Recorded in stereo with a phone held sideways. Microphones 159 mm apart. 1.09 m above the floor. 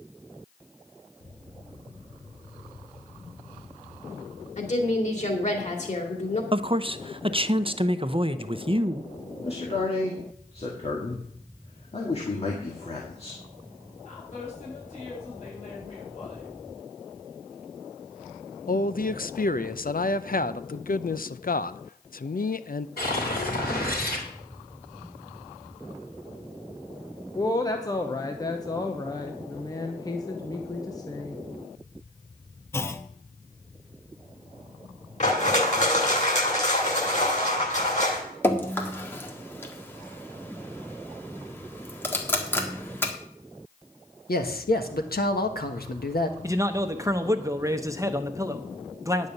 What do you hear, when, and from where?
4.6 s a woman speaking: 50° left (ahead or behind), 2.5 m
6.5 s a man speaking: 35° right (ahead or behind), 0.6 m
9.4 s a man speaking: 40° left (ahead or behind), 2 m
14.1 s a woman speaking: 45° left (ahead or behind), 6 m
18.7 s a man speaking: 65° left (ahead or behind), 0.6 m
23.0 s a whoosh: 80° left, 3 m
27.4 s a woman speaking: 25° left (ahead or behind), 0.9 m
32.7 s a clunk: 15° left (ahead or behind), 0.6 m
35.2 s crushing: 50° left (ahead or behind), 2.5 m
38.4 s dripping: 15° left (ahead or behind), 1.5 m
44.3 s a man speaking: 75° left (ahead or behind), 1.3 m
46.4 s a man speaking: 20° right (ahead or behind), 0.7 m